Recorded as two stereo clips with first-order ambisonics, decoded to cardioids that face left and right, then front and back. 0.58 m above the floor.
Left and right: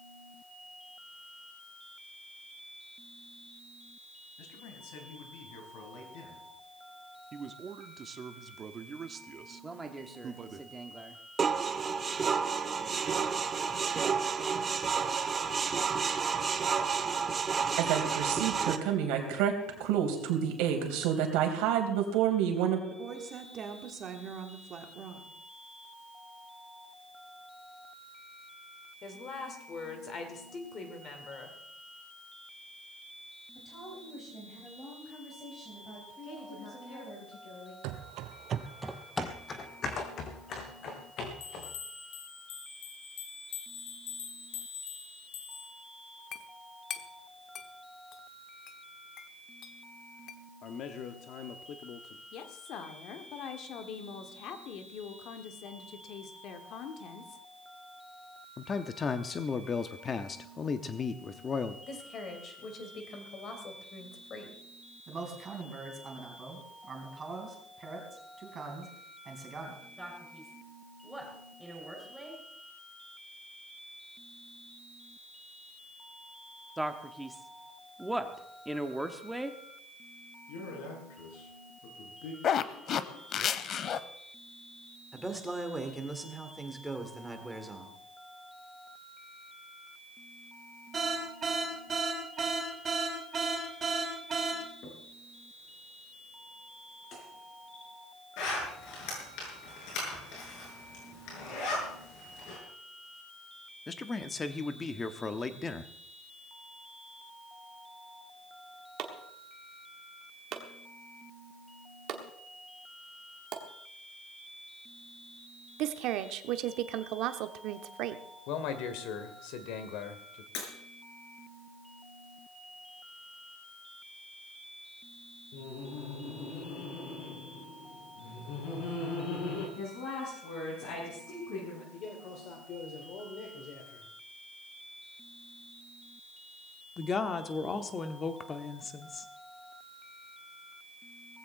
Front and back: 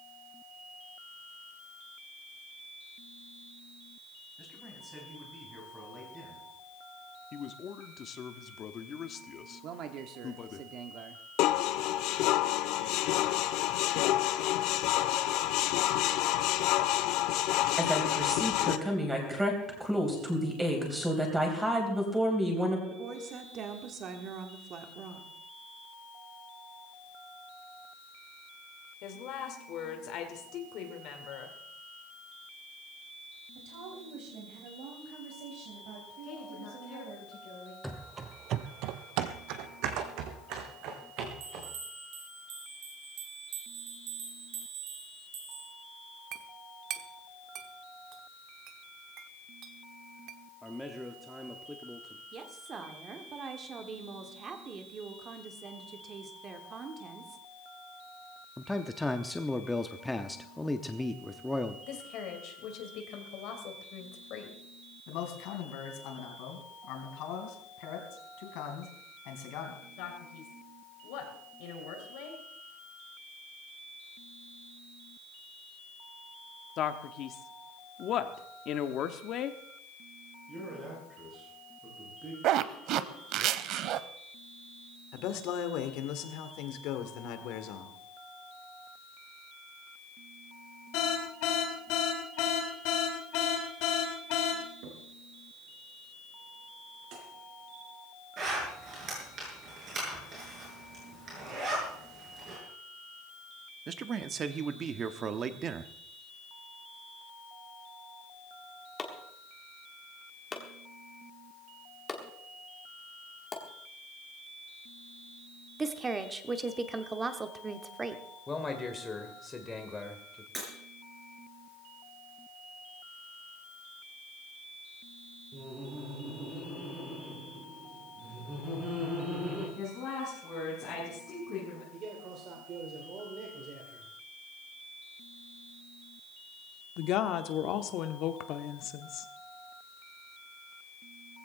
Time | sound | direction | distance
4.4 | a man speaking | 90° left | 4 m
7.3 | a man speaking | 40° right | 0.9 m
9.6 | a man speaking | 165° right | 0.9 m
11.4 | dishes clattering | 25° right | 0.7 m
17.8 | a woman speaking | 95° right | 3.5 m
22.9 | a woman speaking | 140° right | 1.7 m
29.0 | a woman speaking | 35° left | 2.5 m
33.5 | a woman speaking | 165° left | 3.5 m
36.2 | a woman speaking | 55° left | 7.5 m
37.8 | running footsteps | 90° right | 1.2 m
41.4 | a bell | 130° left | 4 m
46.3 | a clink | 140° left | 1.0 m
50.6 | a man speaking | 90° left | 0.9 m
52.3 | a woman speaking | 120° left | 1.4 m
58.6 | a man speaking | 80° left | 0.6 m
61.9 | a woman speaking | 30° left | 3 m
65.1 | a man speaking | 20° right | 3.5 m
70.0 | a man speaking | straight ahead | 7 m
76.8 | a man speaking | 5° right | 0.9 m
80.5 | a man speaking | 110° left | 8 m
82.4 | a zipper | 145° left | 0.6 m
85.1 | a man speaking | 10° right | 1.7 m
90.9 | an alarm | 20° right | 4.5 m
94.8 | a crack | 150° left | 4 m
98.4 | a zipper | 120° left | 7.5 m
103.9 | a man speaking | 150° left | 0.7 m
109.0 | chopping | 70° right | 1.7 m
115.8 | a woman speaking | 110° right | 1.0 m
118.5 | a man speaking | 75° left | 1.9 m
120.5 | breaking glass | 105° left | 4.5 m
125.5 | laughter | 110° left | 6.5 m
129.8 | a woman speaking | 55° left | 5.5 m
131.9 | a man speaking | 130° left | 2.5 m
137.0 | a woman speaking | 25° left | 1.0 m